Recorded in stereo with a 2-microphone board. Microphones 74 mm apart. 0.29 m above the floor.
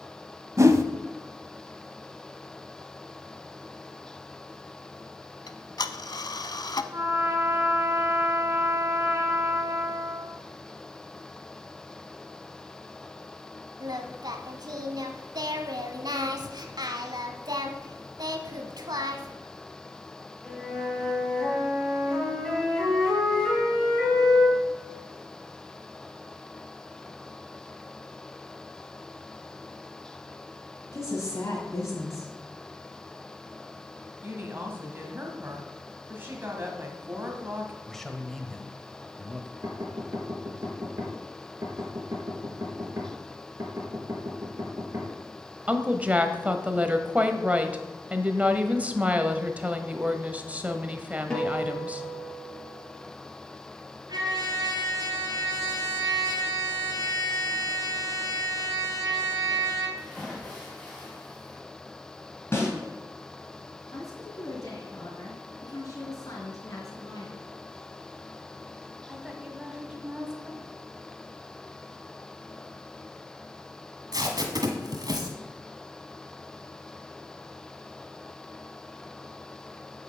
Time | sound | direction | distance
0.6 | a whoosh | 40° right (ahead or behind) | 0.9 m
5.5 | ticking | 65° left (ahead or behind) | 0.6 m
6.9 | a trumpet | 35° right (ahead or behind) | 1.2 m
13.8 | singing | 65° right (ahead or behind) | 1.1 m
20.4 | a flute | 5° left (ahead or behind) | 5.5 m
30.9 | a woman speaking | 40° left (ahead or behind) | 2 m
34.2 | a woman speaking | 25° right (ahead or behind) | 2 m
37.9 | a man speaking | 5° left (ahead or behind) | 1.0 m
39.6 | knocking | 45° right (ahead or behind) | 3.5 m
45.7 | a woman speaking | 20° right (ahead or behind) | 1.1 m
51.3 | a guitar | 10° left (ahead or behind) | 3 m
54.1 | a trumpet | 60° right (ahead or behind) | 2 m
60.0 | a splash | 10° left (ahead or behind) | 5 m
62.5 | a snare drum | 35° left (ahead or behind) | 3.5 m
63.9 | a woman speaking | 50° left (ahead or behind) | 3 m
69.1 | a woman speaking | 10° right (ahead or behind) | 2.0 m
74.1 | tape being pulled | 60° right (ahead or behind) | 1.6 m